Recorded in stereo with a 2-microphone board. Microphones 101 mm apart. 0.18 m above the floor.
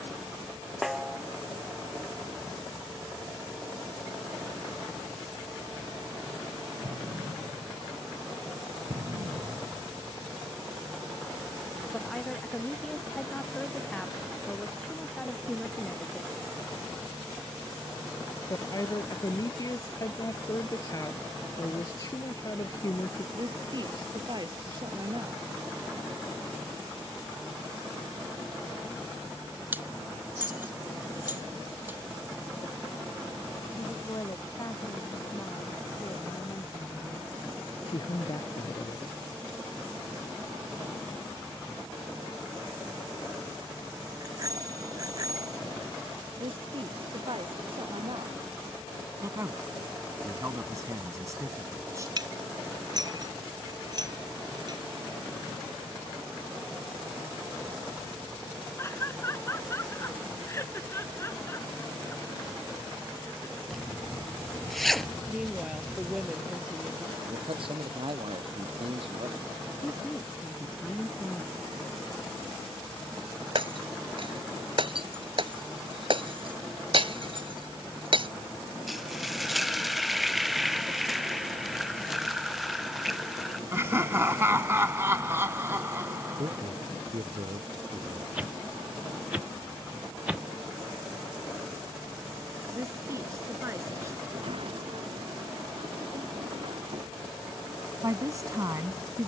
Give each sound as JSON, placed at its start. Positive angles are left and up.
{"t": 0.8, "sound": "a snare drum", "side_deg": 0}
{"t": 6.8, "sound": "an explosion", "side_deg": -80}
{"t": 11.9, "sound": "a woman speaking", "side_deg": 10}
{"t": 18.5, "sound": "a woman speaking", "side_deg": 35}
{"t": 23.3, "sound": "a woman speaking", "side_deg": -45}
{"t": 29.7, "sound": "dishes clattering", "side_deg": -15}
{"t": 33.8, "sound": "a woman speaking", "side_deg": 35}
{"t": 37.9, "sound": "a man speaking", "side_deg": 50}
{"t": 44.2, "sound": "a bicycle bell", "side_deg": -35}
{"t": 46.4, "sound": "a woman speaking", "side_deg": -60}
{"t": 49.2, "sound": "a man speaking", "side_deg": -30}
{"t": 52.2, "sound": "dishes clattering", "side_deg": -40}
{"t": 58.8, "sound": "laughter", "side_deg": 30}
{"t": 63.7, "sound": "a zipper", "side_deg": 0}
{"t": 65.3, "sound": "a woman speaking", "side_deg": -5}
{"t": 67.3, "sound": "a man speaking", "side_deg": -60}
{"t": 69.8, "sound": "a woman speaking", "side_deg": 5}
{"t": 73.5, "sound": "breaking glass", "side_deg": -55}
{"t": 78.9, "sound": "frying", "side_deg": 0}
{"t": 83.7, "sound": "laughter", "side_deg": -25}
{"t": 86.4, "sound": "a man speaking", "side_deg": -60}
{"t": 88.4, "sound": "a whoosh", "side_deg": -15}
{"t": 92.7, "sound": "a woman speaking", "side_deg": -30}
{"t": 94.2, "sound": "a sliding door", "side_deg": -55}
{"t": 98.0, "sound": "a woman speaking", "side_deg": -35}